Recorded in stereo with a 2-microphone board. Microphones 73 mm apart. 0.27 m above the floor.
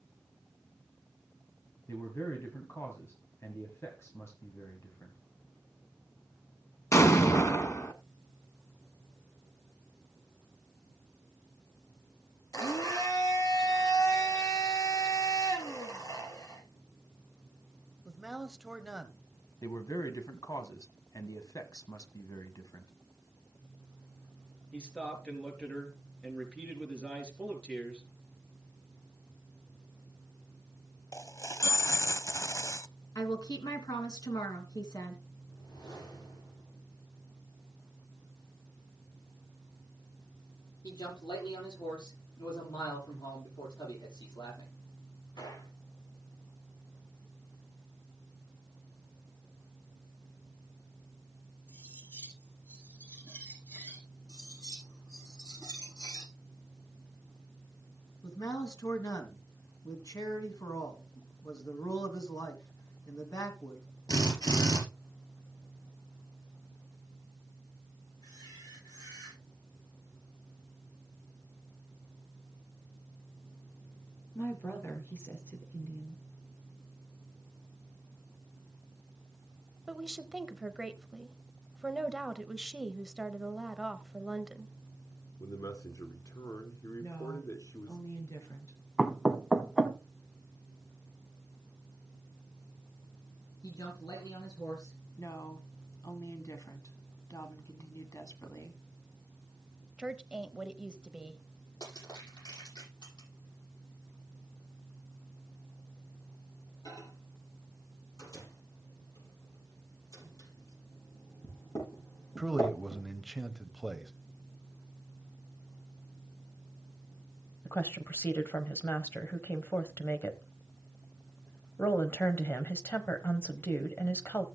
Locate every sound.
1.9 s a man speaking: 40° left (ahead or behind), 2 m
6.9 s an explosion: 45° left (ahead or behind), 1.2 m
12.5 s a blender: 50° left (ahead or behind), 2.5 m
18.1 s a man speaking: 5° right (ahead or behind), 1.2 m
19.6 s a man speaking: 55° left (ahead or behind), 1.7 m
24.7 s a man speaking: 15° left (ahead or behind), 4 m
31.1 s a dropped coin: 50° left (ahead or behind), 0.5 m
33.1 s a woman speaking: 65° left (ahead or behind), 3 m
35.5 s a whoosh: 80° left, 9 m
40.8 s a man speaking: 80° left, 8 m
45.4 s a gunshot: 80° left, 10 m
51.7 s cutlery clinking: 25° left (ahead or behind), 5.5 m
54.3 s cutlery clinking: 65° left (ahead or behind), 8 m
58.2 s a man speaking: 55° left (ahead or behind), 2 m
64.1 s a drill: 75° left (ahead or behind), 5 m
68.2 s a camera shutter: 70° left (ahead or behind), 9 m
74.3 s a woman speaking: 35° left (ahead or behind), 4.5 m
79.9 s a woman speaking: 5° right (ahead or behind), 0.9 m
85.4 s a man speaking: 50° left (ahead or behind), 2.5 m
87.0 s a woman speaking: 45° left (ahead or behind), 4 m
89.0 s knocking: centre (ahead or behind), 1.2 m
93.6 s a man speaking: 60° left (ahead or behind), 3 m
95.2 s a woman speaking: 50° left (ahead or behind), 2 m
100.0 s a woman speaking: 10° right (ahead or behind), 1.0 m
101.8 s crushing: 70° left (ahead or behind), 10 m
106.8 s a microwave: 55° left (ahead or behind), 7 m
112.4 s a man speaking: 5° right (ahead or behind), 1.1 m
117.7 s a woman speaking: 30° left (ahead or behind), 1.2 m